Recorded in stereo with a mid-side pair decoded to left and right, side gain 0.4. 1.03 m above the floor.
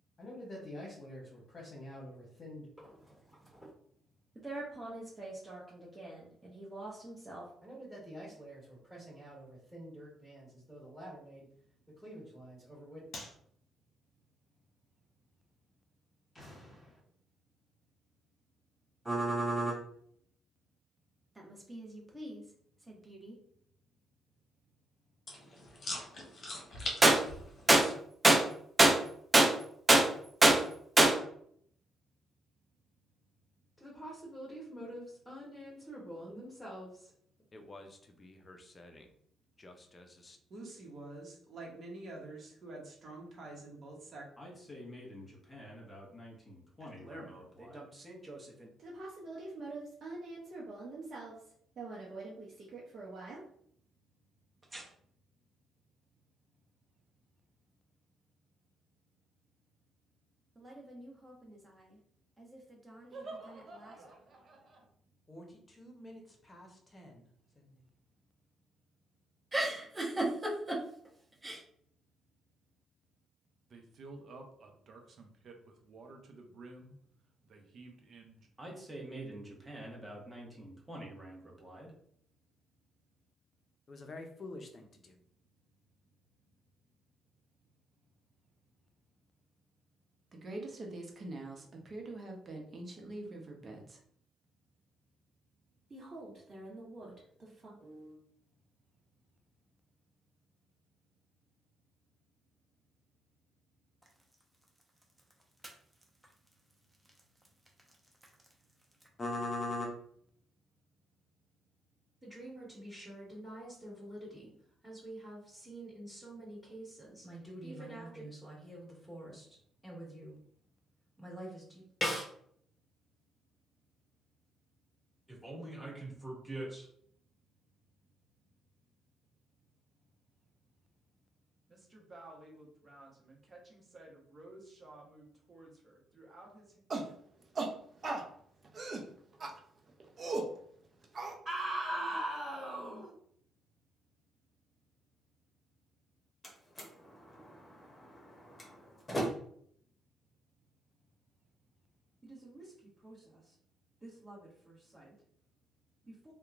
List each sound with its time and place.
0.2 s a man speaking: 45° left, 0.9 m
2.8 s breathing: 5° right, 1.6 m
4.3 s a woman speaking: 20° right, 0.8 m
7.6 s a man speaking: straight ahead, 1.7 m
13.1 s a clap: 60° left, 0.8 m
16.4 s an explosion: 25° left, 1.4 m
19.1 s typing on a keyboard: 10° right, 1.8 m
21.4 s a woman speaking: 10° right, 1.1 m
25.3 s chewing: 50° left, 0.8 m
27.0 s a gunshot: 20° right, 0.5 m
33.8 s a woman speaking: 20° left, 1.0 m
37.5 s a man speaking: 35° left, 0.5 m
40.5 s a woman speaking: 50° right, 1.0 m
44.4 s a man speaking: 25° left, 1.4 m
46.8 s a man speaking: 20° right, 0.8 m
48.8 s a woman speaking: 50° right, 0.7 m
54.6 s tearing paper: 25° right, 1.0 m
60.5 s a woman speaking: 15° right, 1.1 m
63.1 s laughter: 50° right, 0.8 m
65.3 s a woman speaking: 25° left, 0.9 m
69.5 s a giggle: 25° right, 1.1 m
73.7 s a man speaking: 55° right, 0.6 m
78.6 s a man speaking: 15° right, 1.1 m
83.9 s a man speaking: 45° left, 0.6 m
90.3 s a woman speaking: 40° right, 0.8 m
95.9 s a woman speaking: 40° right, 1.8 m
97.8 s a piano: 5° left, 1.7 m
104.0 s frying: 5° right, 0.6 m
109.2 s typing on a keyboard: 30° left, 0.6 m
112.2 s a woman speaking: 10° right, 1.6 m
117.2 s a woman speaking: straight ahead, 1.6 m
122.0 s a snare drum: 25° left, 0.9 m
125.3 s a man speaking: 5° right, 1.7 m
131.7 s a woman speaking: 30° right, 1.1 m
136.9 s a shout: 40° right, 0.7 m
141.4 s a scream: 45° right, 1.2 m
146.4 s a door slam: 30° left, 0.9 m
152.2 s a woman speaking: 20° right, 1.2 m